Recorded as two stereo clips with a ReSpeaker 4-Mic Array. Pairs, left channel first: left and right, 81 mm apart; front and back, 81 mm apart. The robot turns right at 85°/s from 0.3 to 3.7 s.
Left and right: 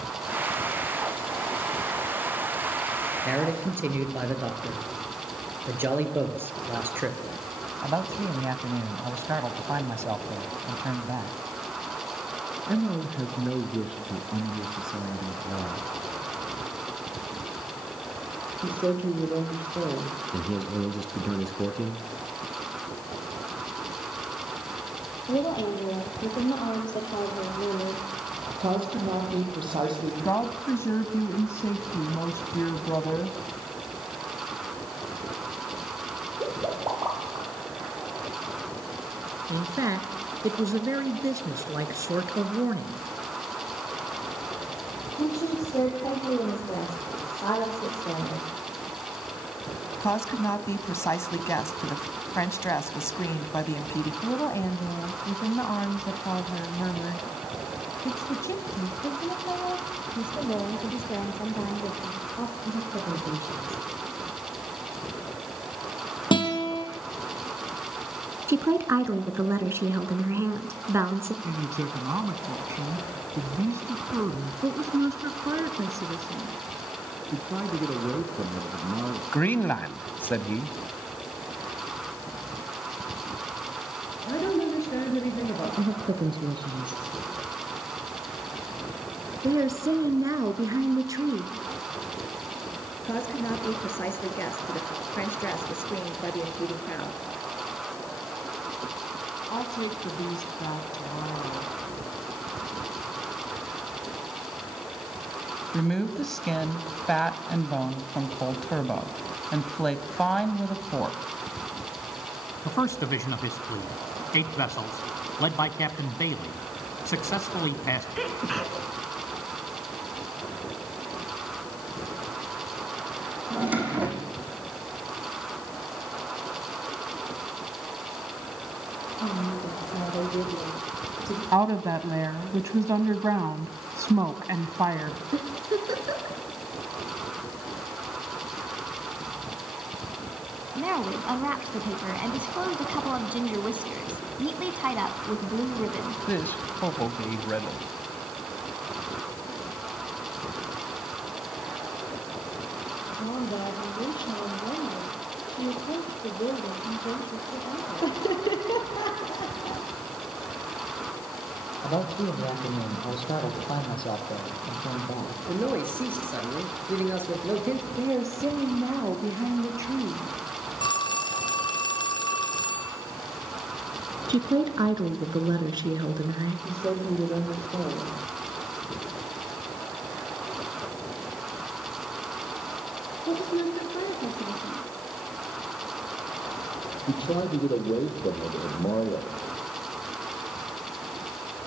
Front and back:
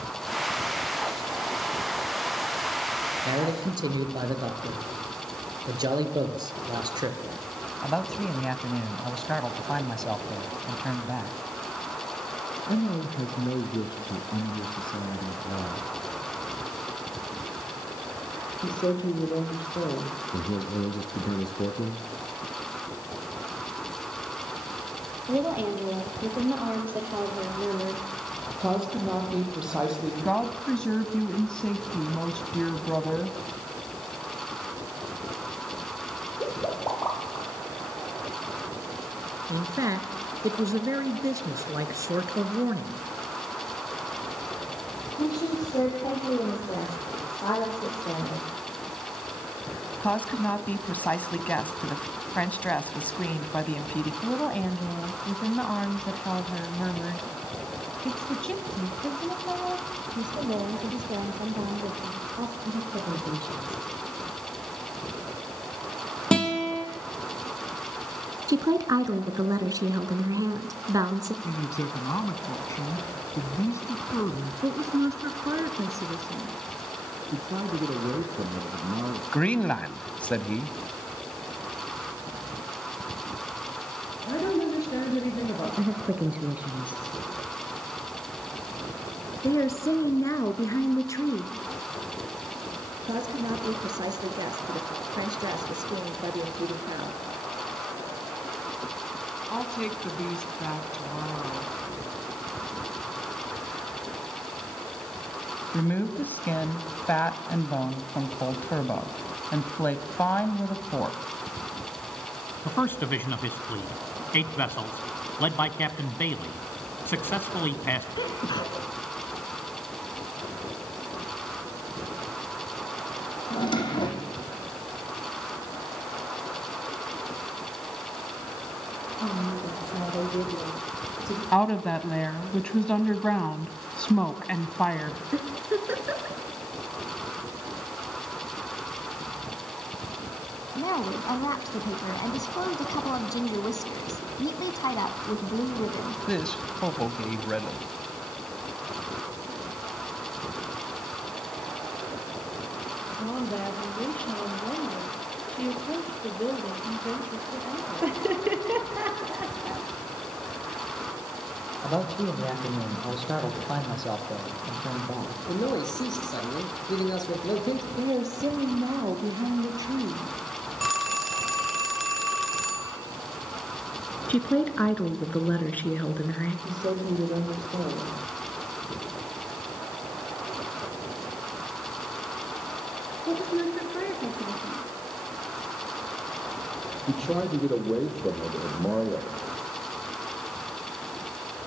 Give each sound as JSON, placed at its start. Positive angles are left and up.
{"t": 3.2, "sound": "a man speaking", "azimuth_deg": 170, "distance_m": 4.0}
{"t": 7.8, "sound": "a man speaking", "azimuth_deg": -80, "distance_m": 1.3}
{"t": 12.7, "sound": "a man speaking", "azimuth_deg": -10, "distance_m": 2.5}
{"t": 18.6, "sound": "a woman speaking", "azimuth_deg": -25, "distance_m": 6.0}
{"t": 20.3, "sound": "a man speaking", "azimuth_deg": 0, "distance_m": 2.5}
{"t": 25.3, "sound": "a woman speaking", "azimuth_deg": 115, "distance_m": 5.5}
{"t": 28.6, "sound": "a woman speaking", "azimuth_deg": -100, "distance_m": 9.0}
{"t": 30.2, "sound": "a woman speaking", "azimuth_deg": 75, "distance_m": 1.6}
{"t": 36.4, "sound": "a pop", "azimuth_deg": -50, "distance_m": 10.0}
{"t": 39.5, "sound": "a man speaking", "azimuth_deg": -135, "distance_m": 3.0}
{"t": 45.2, "sound": "a woman speaking", "azimuth_deg": 40, "distance_m": 7.0}
{"t": 50.0, "sound": "a woman speaking", "azimuth_deg": 60, "distance_m": 1.9}
{"t": 54.2, "sound": "a woman speaking", "azimuth_deg": 70, "distance_m": 1.4}
{"t": 60.1, "sound": "a woman speaking", "azimuth_deg": 155, "distance_m": 6.5}
{"t": 62.6, "sound": "a woman speaking", "azimuth_deg": -150, "distance_m": 6.0}
{"t": 66.3, "sound": "a guitar", "azimuth_deg": 80, "distance_m": 4.5}
{"t": 68.5, "sound": "a woman speaking", "azimuth_deg": -145, "distance_m": 2.5}
{"t": 71.4, "sound": "a man speaking", "azimuth_deg": -40, "distance_m": 2.0}
{"t": 74.6, "sound": "a woman speaking", "azimuth_deg": -135, "distance_m": 2.0}
{"t": 77.3, "sound": "a man speaking", "azimuth_deg": -160, "distance_m": 1.8}
{"t": 79.3, "sound": "a man speaking", "azimuth_deg": 55, "distance_m": 1.3}
{"t": 84.2, "sound": "a woman speaking", "azimuth_deg": 40, "distance_m": 4.5}
{"t": 85.8, "sound": "a woman speaking", "azimuth_deg": -110, "distance_m": 3.5}
{"t": 89.4, "sound": "a woman speaking", "azimuth_deg": -45, "distance_m": 2.5}
{"t": 93.0, "sound": "a woman speaking", "azimuth_deg": 150, "distance_m": 4.5}
{"t": 99.5, "sound": "a woman speaking", "azimuth_deg": 80, "distance_m": 3.0}
{"t": 105.7, "sound": "a woman speaking", "azimuth_deg": 10, "distance_m": 1.3}
{"t": 112.7, "sound": "a man speaking", "azimuth_deg": 55, "distance_m": 1.7}
{"t": 118.2, "sound": "a sneeze", "azimuth_deg": 0, "distance_m": 3.0}
{"t": 123.5, "sound": "a drawer", "azimuth_deg": -20, "distance_m": 5.0}
{"t": 129.2, "sound": "a woman speaking", "azimuth_deg": 50, "distance_m": 6.0}
{"t": 131.5, "sound": "a woman speaking", "azimuth_deg": -70, "distance_m": 1.2}
{"t": 135.3, "sound": "a giggle", "azimuth_deg": -115, "distance_m": 3.5}
{"t": 140.8, "sound": "a woman speaking", "azimuth_deg": -20, "distance_m": 1.9}
{"t": 146.3, "sound": "a man speaking", "azimuth_deg": 70, "distance_m": 1.1}
{"t": 153.1, "sound": "a woman speaking", "azimuth_deg": 70, "distance_m": 5.5}
{"t": 158.0, "sound": "laughter", "azimuth_deg": 115, "distance_m": 6.0}
{"t": 161.8, "sound": "a man speaking", "azimuth_deg": 90, "distance_m": 7.0}
{"t": 165.5, "sound": "a man speaking", "azimuth_deg": -30, "distance_m": 4.5}
{"t": 168.0, "sound": "a woman speaking", "azimuth_deg": -140, "distance_m": 5.5}
{"t": 170.8, "sound": "a phone ringing", "azimuth_deg": 90, "distance_m": 2.5}
{"t": 174.3, "sound": "a woman speaking", "azimuth_deg": -70, "distance_m": 3.0}
{"t": 176.7, "sound": "a woman speaking", "azimuth_deg": -150, "distance_m": 8.5}
{"t": 183.3, "sound": "a woman speaking", "azimuth_deg": 70, "distance_m": 4.0}
{"t": 187.1, "sound": "a man speaking", "azimuth_deg": 85, "distance_m": 5.5}